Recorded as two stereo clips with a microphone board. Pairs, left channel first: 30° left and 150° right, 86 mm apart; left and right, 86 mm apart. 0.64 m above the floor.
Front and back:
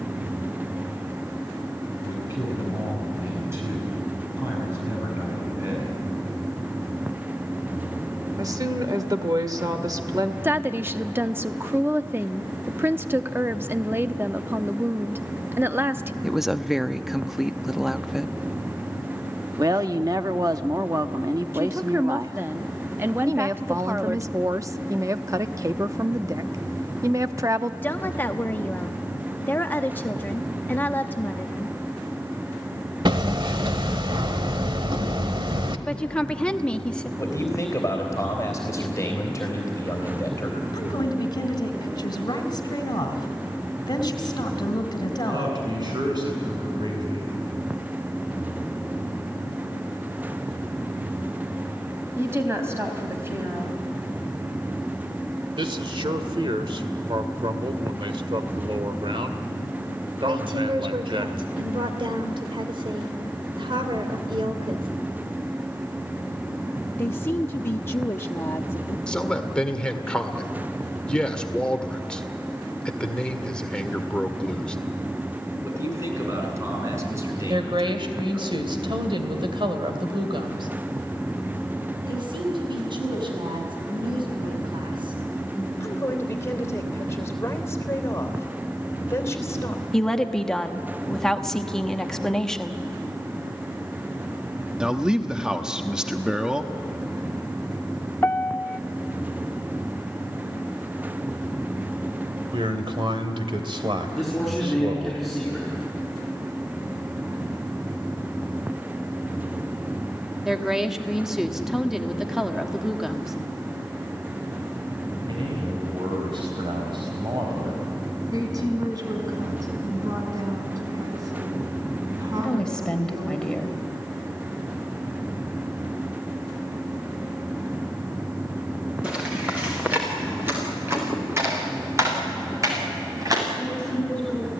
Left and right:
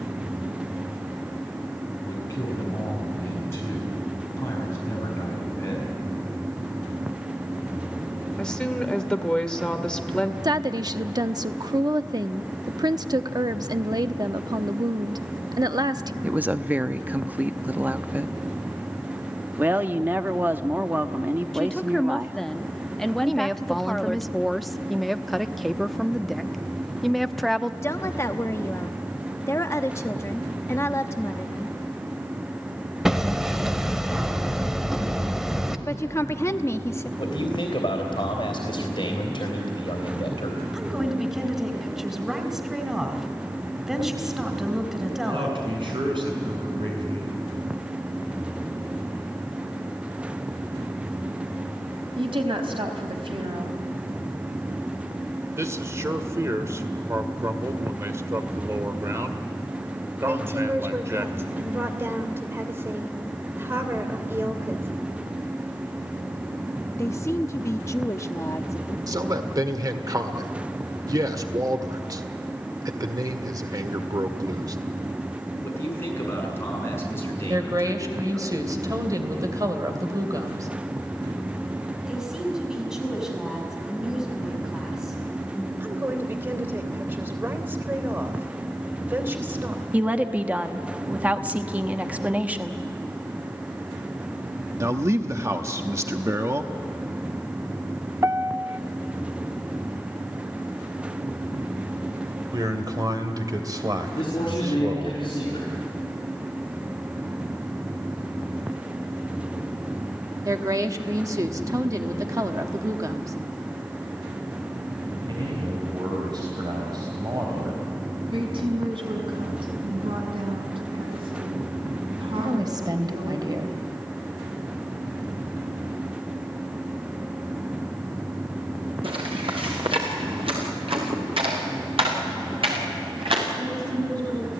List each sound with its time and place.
1.9 s a man speaking: 150° left, 5 m
8.4 s a woman speaking: 170° left, 1.7 m
10.4 s a woman speaking: 95° right, 0.7 m
16.2 s a woman speaking: 75° right, 0.5 m
19.6 s a man speaking: 145° right, 0.8 m
21.5 s a woman speaking: 175° left, 0.6 m
23.2 s a woman speaking: straight behind, 0.7 m
27.8 s a woman speaking: 75° left, 0.7 m
33.0 s hammering: 175° right, 1.1 m
35.9 s a woman speaking: 100° left, 0.9 m
37.2 s a man speaking: 90° left, 3 m
40.7 s a woman speaking: 10° right, 2 m
45.2 s a man speaking: 115° right, 8 m
52.2 s a woman speaking: 90° right, 3.5 m
55.6 s a man speaking: 145° right, 1.8 m
60.3 s a woman speaking: 150° right, 2.5 m
67.0 s a woman speaking: 70° left, 0.7 m
69.1 s a man speaking: 50° right, 1.8 m
75.6 s a man speaking: 155° left, 6 m
77.5 s a woman speaking: 135° right, 2.5 m
82.1 s a woman speaking: 175° right, 6 m
85.8 s a woman speaking: 30° right, 3 m
89.9 s a woman speaking: 45° right, 1.1 m
94.8 s a man speaking: 75° right, 1.1 m
98.2 s a piano: 35° right, 0.7 m
102.5 s a man speaking: 135° right, 2.5 m
104.1 s a man speaking: 120° left, 7 m
110.5 s a woman speaking: 70° right, 1.5 m
115.3 s a man speaking: 130° right, 4 m
118.3 s a woman speaking: 105° right, 5 m
122.4 s a woman speaking: 50° right, 2.5 m
129.0 s footsteps: 75° right, 6 m; by 133.5 s 105° right, 6.5 m
133.6 s a woman speaking: 50° right, 6 m